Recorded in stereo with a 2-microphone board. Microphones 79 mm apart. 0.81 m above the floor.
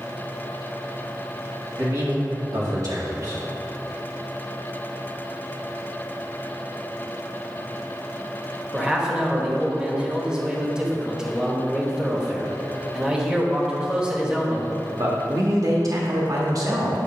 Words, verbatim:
The meaning of returners. For half an hour, the old man held his way with difficulty along the great thoroughfare, and I here walked close at his elbow. But will they tackle it by themselves?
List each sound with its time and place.
1.8 s a man speaking: 55° right (ahead or behind), 2 m
8.7 s a man speaking: 10° right (ahead or behind), 1.2 m
15.0 s a man speaking: 50° right (ahead or behind), 1.2 m